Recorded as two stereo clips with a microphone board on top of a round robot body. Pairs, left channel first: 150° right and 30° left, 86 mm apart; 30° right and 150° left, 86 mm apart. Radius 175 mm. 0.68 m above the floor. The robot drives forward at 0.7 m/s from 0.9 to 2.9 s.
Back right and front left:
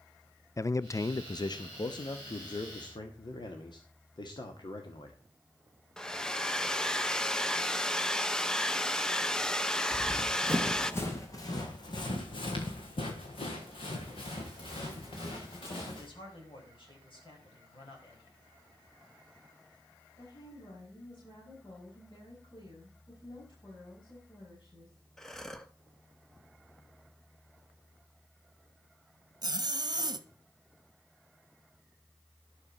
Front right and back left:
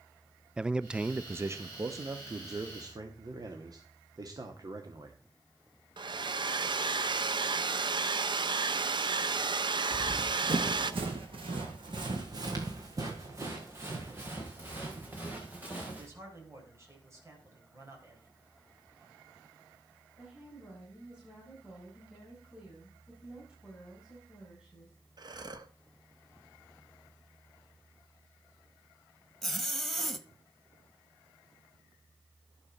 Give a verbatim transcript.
Having obtained a position close enough to observe the strength of their enemies, they stopped to reconnoiter. There's hardly more than a shapeless captain to run up, Eddie. The handwriting is rather bold and very clear, with no twirls or flourishes.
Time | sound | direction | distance
0.6 | a man speaking | 135° right | 0.7 m
6.0 | a hair dryer | 130° left | 0.9 m
9.9 | running footsteps | 120° left | 2 m
15.9 | a man speaking | 155° right | 6.5 m
20.2 | a woman speaking | 130° right | 7 m
25.2 | breathing | 125° left | 1.3 m
29.4 | a zipper | 60° left | 1.2 m